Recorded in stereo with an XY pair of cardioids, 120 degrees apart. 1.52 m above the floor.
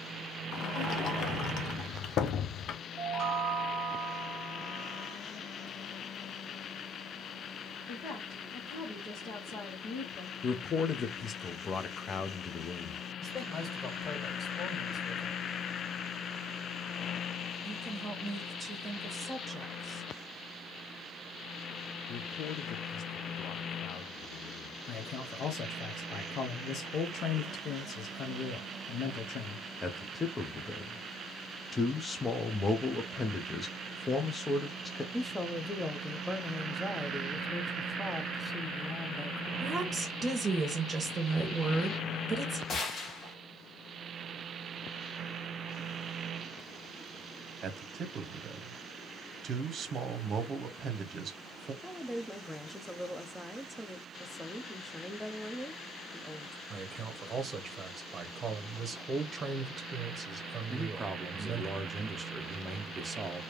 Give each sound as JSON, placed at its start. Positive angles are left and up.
{"t": 0.5, "sound": "a sliding door", "azimuth_deg": 55, "distance_m": 0.5}
{"t": 3.0, "sound": "a chime", "azimuth_deg": -50, "distance_m": 0.6}
{"t": 7.9, "sound": "a woman speaking", "azimuth_deg": 60, "distance_m": 1.4}
{"t": 10.4, "sound": "a man speaking", "azimuth_deg": 35, "distance_m": 0.6}
{"t": 13.2, "sound": "a man speaking", "azimuth_deg": 35, "distance_m": 2.0}
{"t": 17.6, "sound": "a woman speaking", "azimuth_deg": -20, "distance_m": 1.3}
{"t": 22.1, "sound": "a man speaking", "azimuth_deg": 65, "distance_m": 0.7}
{"t": 24.9, "sound": "a man speaking", "azimuth_deg": 50, "distance_m": 0.6}
{"t": 29.8, "sound": "a man speaking", "azimuth_deg": 20, "distance_m": 0.6}
{"t": 35.1, "sound": "a man speaking", "azimuth_deg": 5, "distance_m": 0.7}
{"t": 39.6, "sound": "a woman speaking", "azimuth_deg": -25, "distance_m": 1.8}
{"t": 42.7, "sound": "a gunshot", "azimuth_deg": 35, "distance_m": 1.2}
{"t": 47.6, "sound": "a man speaking", "azimuth_deg": -50, "distance_m": 0.9}
{"t": 51.8, "sound": "a woman speaking", "azimuth_deg": 0, "distance_m": 0.6}
{"t": 56.7, "sound": "a man speaking", "azimuth_deg": -35, "distance_m": 1.0}
{"t": 60.7, "sound": "a man speaking", "azimuth_deg": -20, "distance_m": 0.7}